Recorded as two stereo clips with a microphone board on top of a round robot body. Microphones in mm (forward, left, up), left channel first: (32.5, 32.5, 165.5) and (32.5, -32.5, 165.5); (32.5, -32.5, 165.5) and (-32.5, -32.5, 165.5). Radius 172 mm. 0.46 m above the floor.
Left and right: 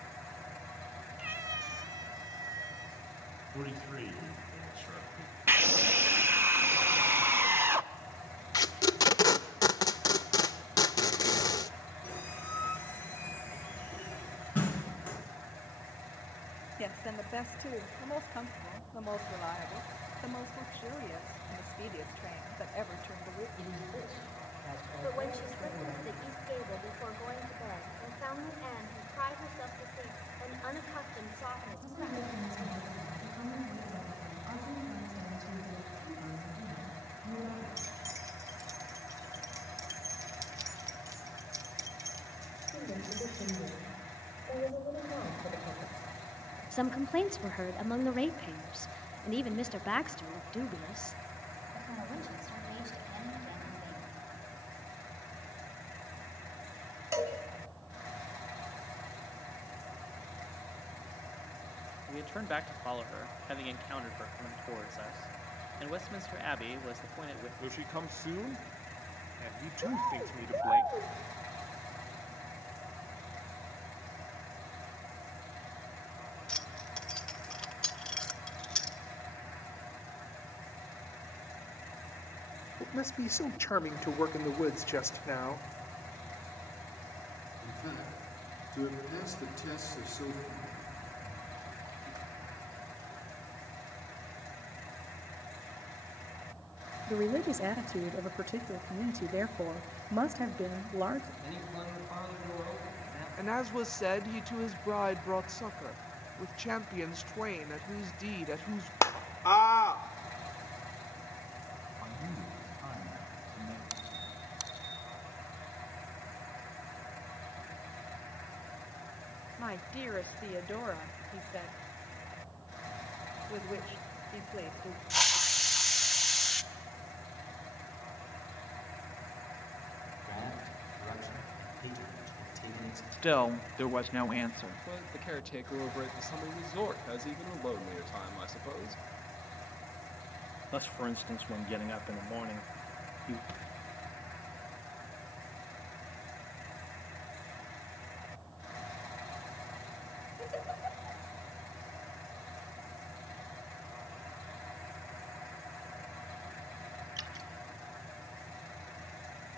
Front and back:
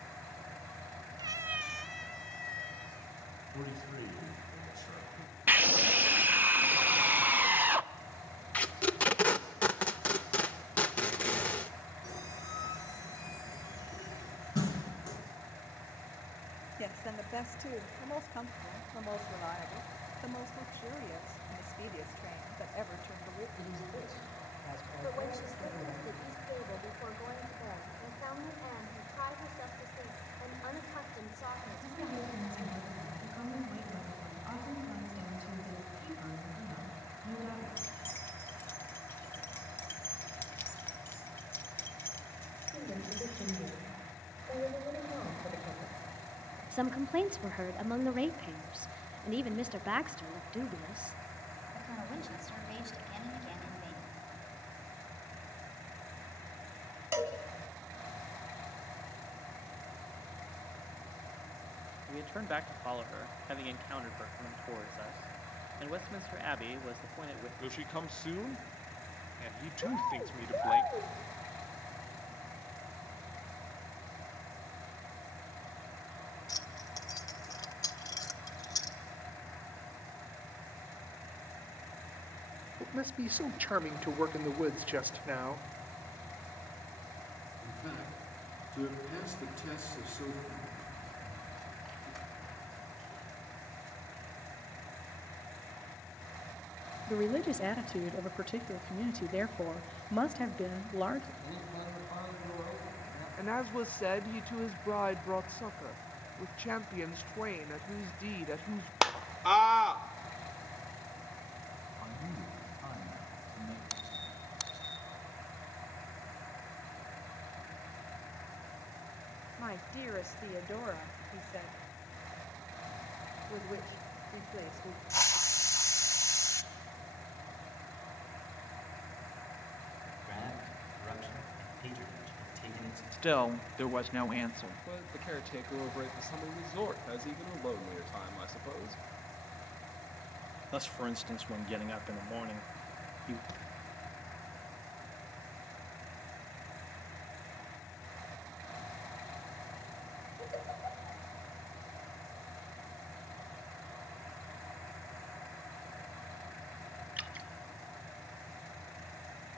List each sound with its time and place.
1.2 s a cat meowing: 165° right, 0.5 m; by 3.1 s 70° right, 3 m
3.5 s a man speaking: 15° right, 6 m
5.5 s a scream: 125° right, 0.9 m
8.5 s tape being pulled: 70° left, 0.5 m
12.0 s a squeak: 25° left, 1.8 m
16.8 s a woman speaking: 40° left, 1.6 m
23.6 s a man speaking: 15° right, 4 m
25.0 s a woman speaking: 20° left, 3 m
31.8 s a woman speaking: 110° right, 5 m
37.8 s keys jangling: 55° right, 3 m
42.7 s a woman speaking: 70° left, 3.5 m
46.7 s a woman speaking: 145° left, 1.2 m
51.7 s a woman speaking: 90° right, 4.5 m
57.1 s a cowbell: 125° right, 2.5 m
62.1 s a man speaking: 165° right, 1.2 m
67.6 s a man speaking: 70° right, 1.2 m
69.8 s a bird: 55° right, 1.7 m
76.5 s keys jangling: 15° left, 1.7 m
82.8 s a man speaking: 120° left, 1.1 m
87.6 s a man speaking: 50° left, 7 m
90.5 s running footsteps: 90° right, 6.5 m; by 94.4 s 85° right, 12 m
97.1 s a woman speaking: 70° right, 1.3 m
101.4 s a man speaking: 15° right, 6 m
103.4 s a woman speaking: 15° left, 0.8 m
109.0 s a scream: 95° left, 1.5 m
112.0 s a man speaking: 50° right, 5 m
113.9 s a squeak: 85° right, 1.9 m
119.6 s a woman speaking: 35° left, 1.1 m
123.5 s a woman speaking: 30° left, 2 m
125.1 s a hiss: 5° left, 1.5 m
130.3 s a man speaking: 55° left, 6 m
133.1 s a woman speaking: 50° left, 1.0 m
134.9 s a man speaking: 35° left, 1.4 m
140.7 s a man speaking: 110° left, 0.8 m
143.5 s a thud: 35° right, 7 m
150.4 s a giggle: 15° left, 5 m
157.2 s dripping: 110° right, 0.8 m